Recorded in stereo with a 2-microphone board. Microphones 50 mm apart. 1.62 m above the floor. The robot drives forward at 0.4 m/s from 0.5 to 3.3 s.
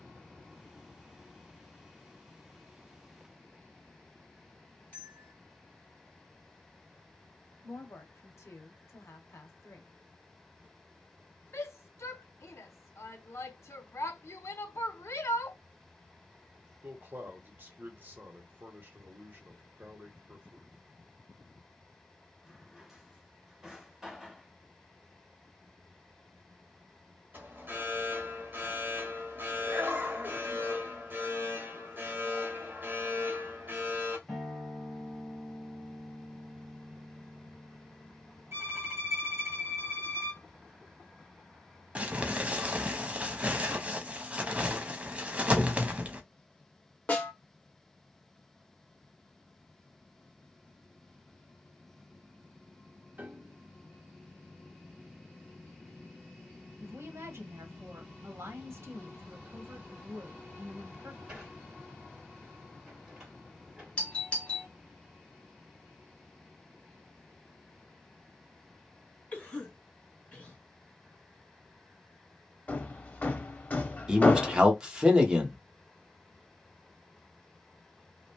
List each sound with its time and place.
4.9 s a bell: 35° left (ahead or behind), 1.5 m
7.6 s a woman speaking: 75° left (ahead or behind), 0.7 m
11.5 s a shout: 70° left (ahead or behind), 0.6 m
16.8 s a man speaking: 45° right (ahead or behind), 0.9 m
22.4 s a drawer: 10° right (ahead or behind), 1.2 m
27.3 s an alarm: 45° right (ahead or behind), 1.1 m
34.3 s a guitar: 15° left (ahead or behind), 2 m
38.5 s a violin: 75° right (ahead or behind), 1.0 m
42.0 s crumpling: 25° right (ahead or behind), 0.5 m
47.1 s a snare drum: 25° left (ahead or behind), 1.0 m
53.2 s a piano: 35° right (ahead or behind), 0.6 m
56.8 s a woman speaking: 75° right (ahead or behind), 1.0 m
61.3 s a sliding door: 10° right (ahead or behind), 1.7 m
64.0 s a doorbell: 25° left (ahead or behind), 0.7 m
69.3 s a cough: 30° left (ahead or behind), 2.0 m
72.7 s hammering: 35° left (ahead or behind), 0.6 m
74.1 s a man speaking: 15° right (ahead or behind), 0.8 m